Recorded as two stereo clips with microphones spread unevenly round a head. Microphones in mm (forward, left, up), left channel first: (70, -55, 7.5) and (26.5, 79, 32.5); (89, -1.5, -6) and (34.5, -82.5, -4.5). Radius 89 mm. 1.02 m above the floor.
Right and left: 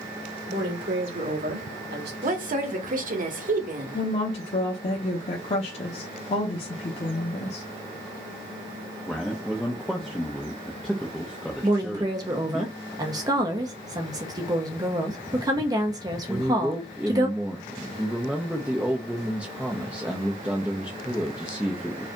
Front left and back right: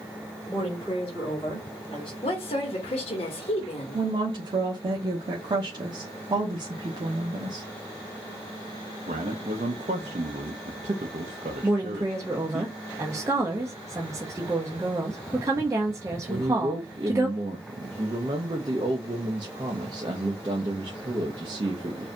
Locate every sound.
0.5 s a woman speaking: 120° left, 2.5 m
2.2 s a woman speaking: 85° left, 1.5 m
3.9 s a woman speaking: 95° right, 1.0 m
9.1 s a man speaking: 160° right, 0.5 m
11.6 s a woman speaking: 175° left, 0.6 m
16.3 s a man speaking: 165° right, 0.5 m